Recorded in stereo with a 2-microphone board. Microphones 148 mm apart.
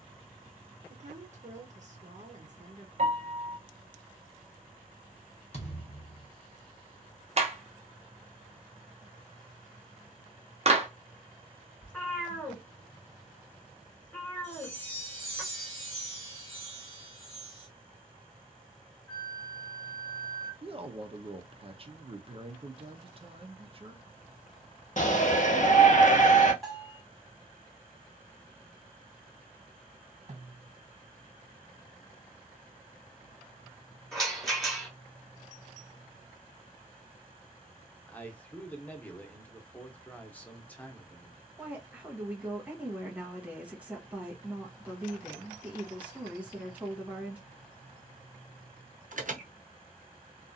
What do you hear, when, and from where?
0.9 s a woman speaking: 50° right (ahead or behind), 0.7 m
3.0 s a piano: 50° right (ahead or behind), 0.8 m
5.5 s a thud: 45° left (ahead or behind), 1.4 m
7.4 s a clap: 45° right (ahead or behind), 0.8 m
11.8 s a cat meowing: 10° left (ahead or behind), 1.4 m
14.4 s a chime: 40° right (ahead or behind), 1.5 m
19.1 s a flute: 10° left (ahead or behind), 0.9 m
20.6 s a man speaking: 40° right (ahead or behind), 0.5 m
25.0 s a shout: 55° left (ahead or behind), 1.0 m
26.6 s a bell: centre (ahead or behind), 1.2 m
30.3 s a snare drum: 50° right (ahead or behind), 1.6 m
34.1 s a rattle: 5° left (ahead or behind), 1.1 m
38.1 s a man speaking: 10° left (ahead or behind), 0.7 m
41.6 s a woman speaking: 10° right (ahead or behind), 0.9 m
49.1 s an alarm: 60° right (ahead or behind), 0.6 m